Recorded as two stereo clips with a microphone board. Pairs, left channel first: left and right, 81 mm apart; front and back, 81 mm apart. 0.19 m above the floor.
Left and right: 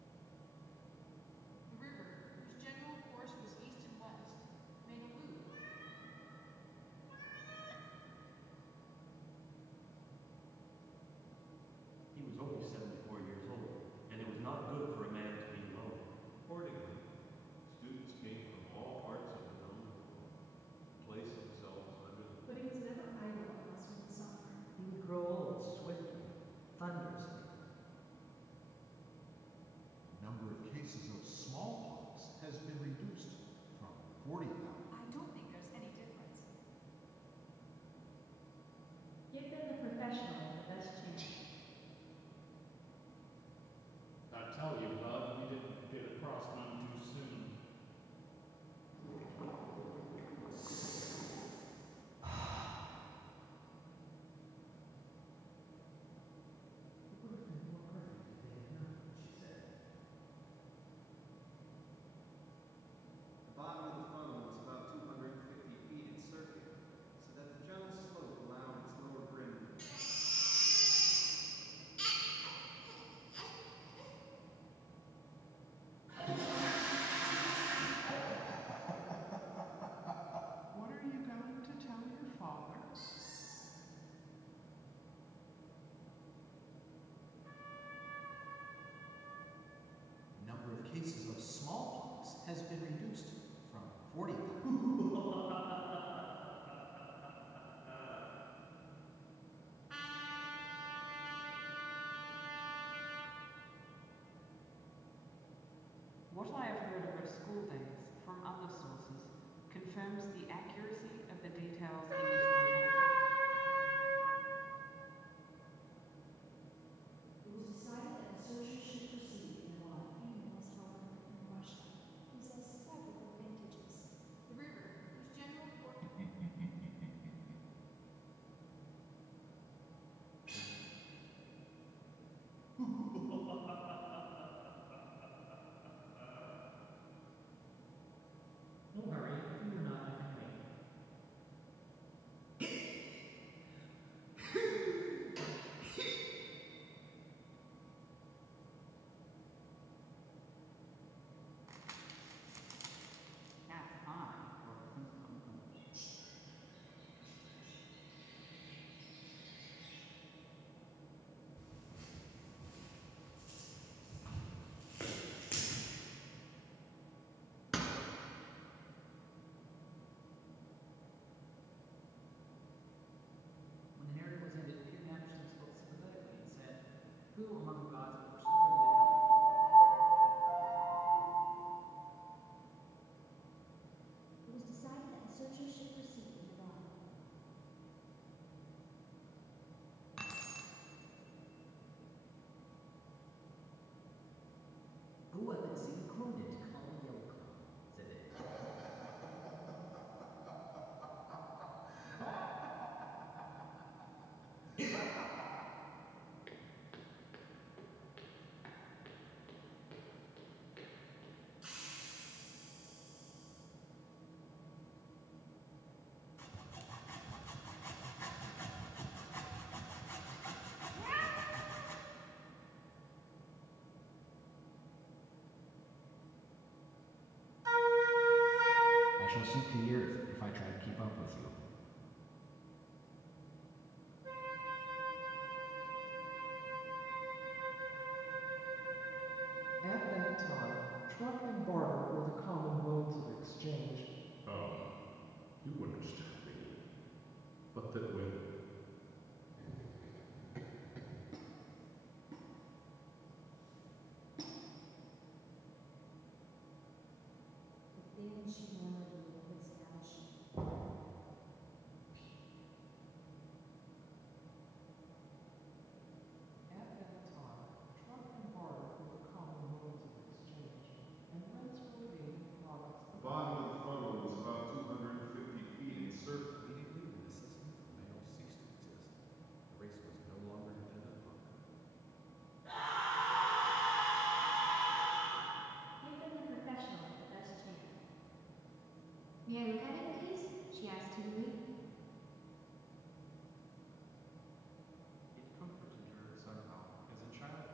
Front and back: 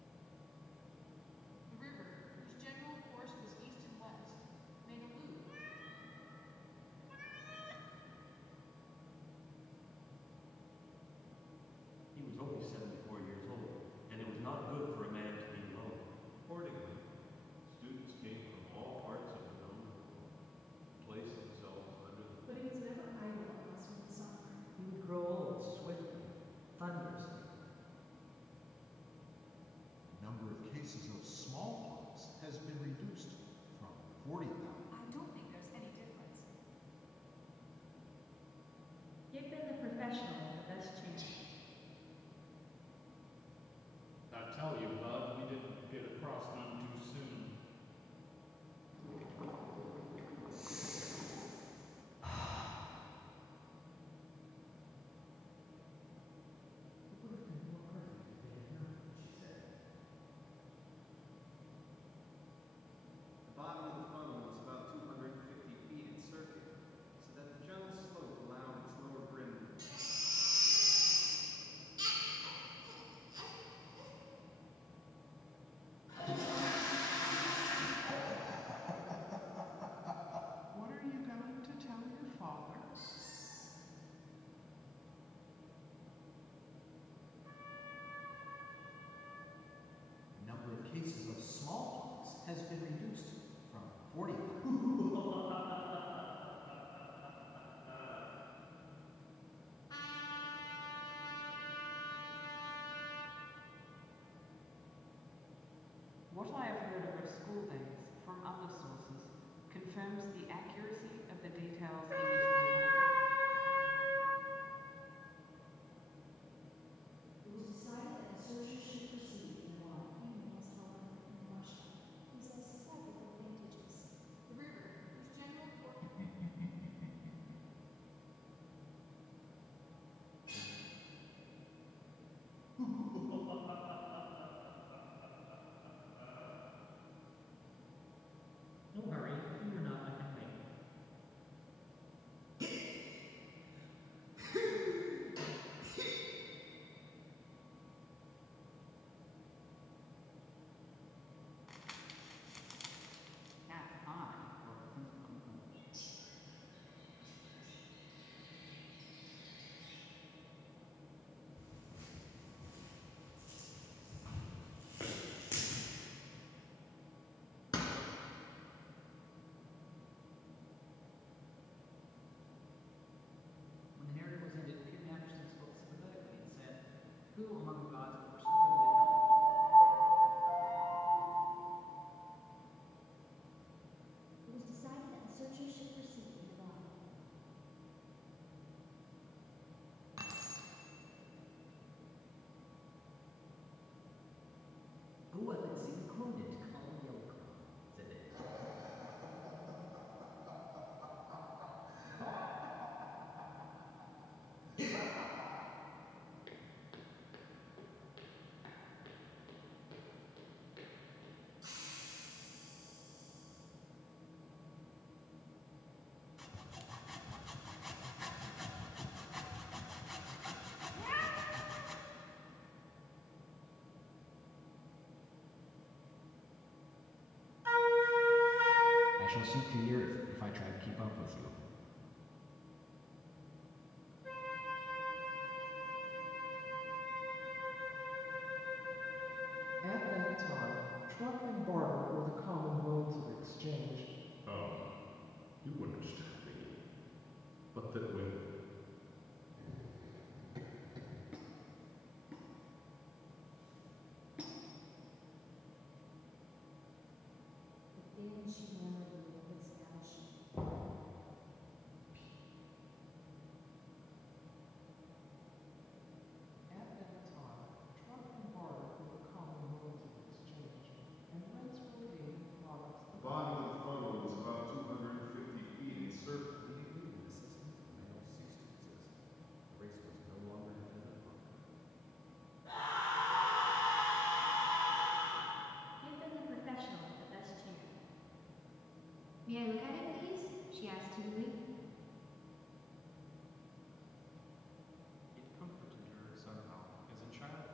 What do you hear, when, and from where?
1.7 s a woman speaking: 70° left, 1.7 m; by 5.4 s 80° right, 1.6 m
5.5 s a cat meowing: 100° left, 0.7 m
12.2 s a man speaking: 50° right, 1.8 m
16.5 s a man speaking: 120° left, 2 m
22.5 s a woman speaking: 125° left, 3 m
24.8 s a man speaking: 130° left, 1.9 m
30.1 s a man speaking: 95° right, 1.0 m
34.9 s a woman speaking: 45° left, 1.3 m
39.3 s a woman speaking: 95° left, 2.5 m
41.2 s whispering: 165° right, 3.5 m
44.3 s a man speaking: 85° left, 2.5 m
48.9 s boiling: 105° left, 1.5 m
50.5 s a whoosh: 100° left, 0.9 m
52.2 s breathing: 75° right, 2.5 m
57.1 s a man speaking: 50° left, 2 m
63.5 s a man speaking: 105° right, 2.5 m
69.8 s a baby crying: 165° left, 1.7 m
76.1 s a toilet flushing: 30° right, 2.5 m
78.0 s laughter: 80° left, 1.6 m
80.7 s a woman speaking: 120° left, 1.0 m
82.9 s a squeak: 60° right, 3 m
87.4 s a trumpet: 130° right, 3 m
90.3 s a man speaking: 5° left, 1.4 m
94.6 s laughter: 25° left, 2.5 m
99.9 s a trumpet: 10° right, 1.1 m
106.3 s a woman speaking: 140° left, 1.0 m
112.1 s a trumpet: 125° right, 1.2 m
117.4 s a woman speaking: 30° left, 4 m
120.2 s a woman speaking: 165° right, 3.5 m
124.5 s a woman speaking: 160° left, 2.5 m
126.0 s laughter: straight ahead, 1.6 m
130.5 s a guitar: 10° right, 4 m
132.8 s laughter: 20° left, 4 m
138.9 s a man speaking: 75° right, 2 m
142.6 s a gasp: 155° right, 1.3 m
145.4 s a snare drum: straight ahead, 4 m
151.7 s crumpling: 85° right, 0.7 m
153.7 s a man speaking: 125° right, 1.2 m
155.7 s a bird: 20° right, 4 m
161.6 s tearing paper: 30° left, 3.5 m
167.7 s a door slam: straight ahead, 1.7 m
174.0 s a man speaking: 60° right, 1.8 m
178.4 s a piano: 45° left, 3 m
184.5 s a woman speaking: 125° left, 3 m
190.2 s keys jangling: 170° left, 1.0 m
195.3 s a man speaking: 125° left, 2.5 m
198.3 s laughter: 175° right, 3 m
204.8 s a gasp: 30° left, 2.5 m
206.5 s footsteps: 20° left, 1.7 m
211.6 s a hiss: 165° right, 1.7 m
216.4 s sawing: 95° left, 0.9 m
220.9 s a cat meowing: 40° right, 0.8 m
227.7 s a flute: 125° right, 0.9 m
229.2 s a man speaking: 125° left, 1.1 m
234.2 s a flute: 85° right, 1.4 m
239.8 s a woman speaking: 135° left, 2 m
244.5 s a man speaking: 125° right, 2 m
249.6 s running footsteps: 145° right, 3.5 m; by 251.2 s 155° right, 3.5 m
251.3 s a squeak: 105° right, 1.8 m
258.0 s a woman speaking: 135° right, 2.5 m
260.5 s knocking: 70° right, 3 m
262.1 s whispering: 115° right, 3.5 m
266.7 s a woman speaking: 70° right, 1.3 m
273.1 s a man speaking: 40° right, 2 m
276.6 s a man speaking: 175° right, 2.0 m
282.6 s a scream: 15° left, 2.5 m
286.0 s a woman speaking: 100° right, 2.5 m
289.5 s a woman speaking: 110° right, 2 m
295.4 s a man speaking: 90° right, 1.6 m